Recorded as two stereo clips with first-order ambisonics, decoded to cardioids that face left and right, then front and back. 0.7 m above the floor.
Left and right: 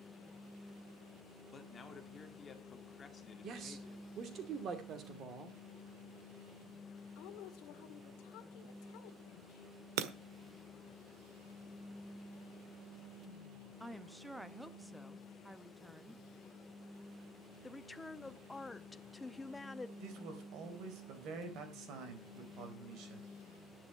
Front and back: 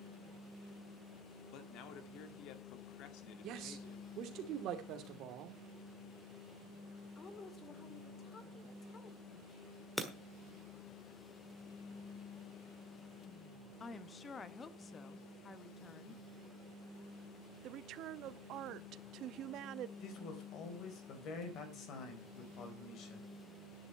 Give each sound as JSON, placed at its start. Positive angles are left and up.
{"t": 1.5, "sound": "a man speaking", "azimuth_deg": 25, "distance_m": 2.0}
{"t": 3.4, "sound": "a man speaking", "azimuth_deg": -145, "distance_m": 2.5}
{"t": 7.2, "sound": "a woman speaking", "azimuth_deg": 60, "distance_m": 1.8}
{"t": 10.0, "sound": "breaking glass", "azimuth_deg": -85, "distance_m": 1.4}
{"t": 13.8, "sound": "a woman speaking", "azimuth_deg": 0, "distance_m": 0.7}
{"t": 17.6, "sound": "a woman speaking", "azimuth_deg": 165, "distance_m": 0.6}
{"t": 20.0, "sound": "a man speaking", "azimuth_deg": -45, "distance_m": 4.0}